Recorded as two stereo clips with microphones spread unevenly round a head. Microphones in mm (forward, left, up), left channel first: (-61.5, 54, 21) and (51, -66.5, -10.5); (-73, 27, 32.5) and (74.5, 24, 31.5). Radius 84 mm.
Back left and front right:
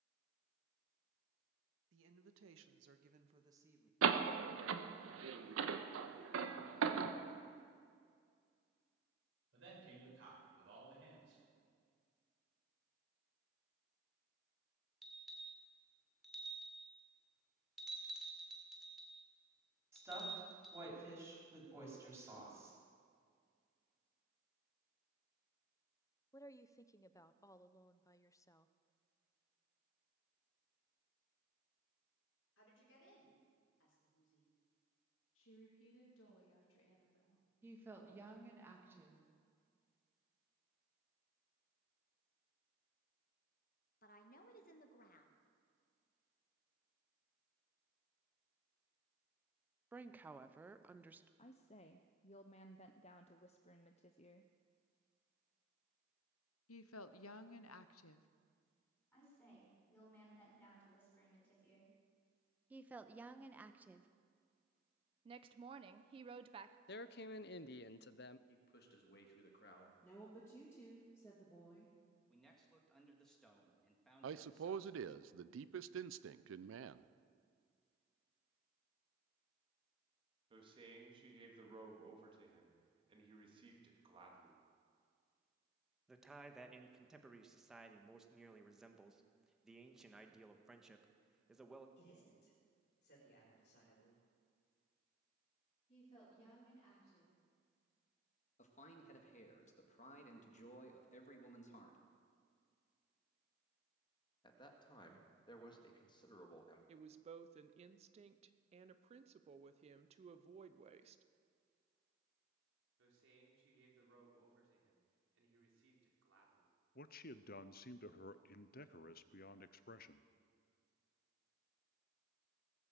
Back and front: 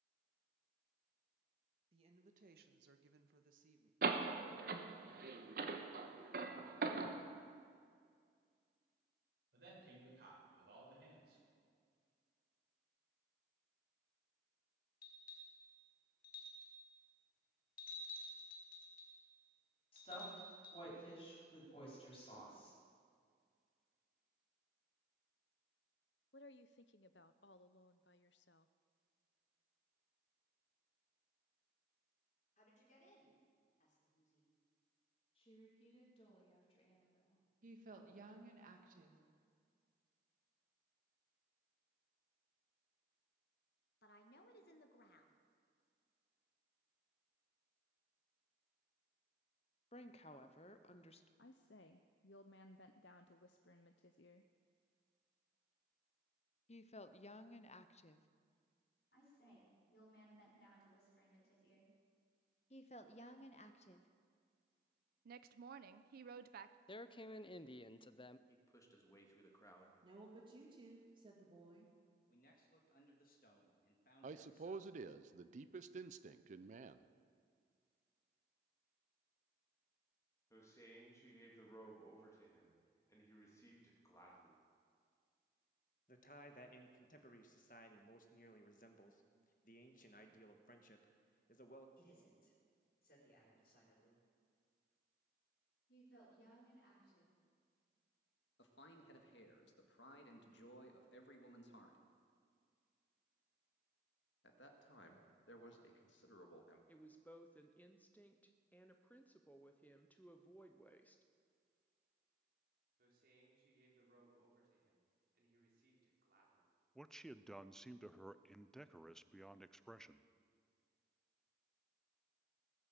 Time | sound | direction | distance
1.9 | a woman speaking | 60° right | 1.6 m
4.0 | a door slam | 40° right | 1.1 m
9.5 | a man speaking | 30° right | 7 m
15.0 | a bell | 145° right | 1.9 m
19.9 | a woman speaking | 125° right | 4.5 m
26.3 | a woman speaking | 160° right | 0.6 m
32.6 | a woman speaking | 140° left | 4 m
35.4 | a woman speaking | 125° left | 3 m
37.6 | a woman speaking | 30° left | 2 m
44.0 | a woman speaking | 165° left | 1.3 m
49.9 | a woman speaking | 125° right | 0.7 m
51.4 | a woman speaking | straight behind | 0.6 m
56.7 | a woman speaking | 130° left | 0.7 m
59.1 | a woman speaking | 150° right | 5.5 m
62.7 | a woman speaking | 135° right | 0.8 m
65.2 | a woman speaking | 20° left | 0.6 m
66.9 | a man speaking | 120° left | 0.5 m
68.5 | a man speaking | 110° left | 1.8 m
70.0 | a woman speaking | 55° left | 2.5 m
72.3 | a man speaking | 140° right | 2 m
74.2 | a man speaking | 50° right | 0.6 m
80.5 | a man speaking | 110° right | 3 m
86.1 | a man speaking | 140° right | 1.2 m
92.0 | a man speaking | 160° left | 4.5 m
95.9 | a woman speaking | 170° right | 4.5 m
98.6 | a man speaking | straight behind | 1.9 m
104.4 | a man speaking | 165° right | 1.8 m
106.9 | a woman speaking | 100° right | 0.7 m
113.0 | a man speaking | 35° right | 4 m
117.0 | a man speaking | 90° left | 0.5 m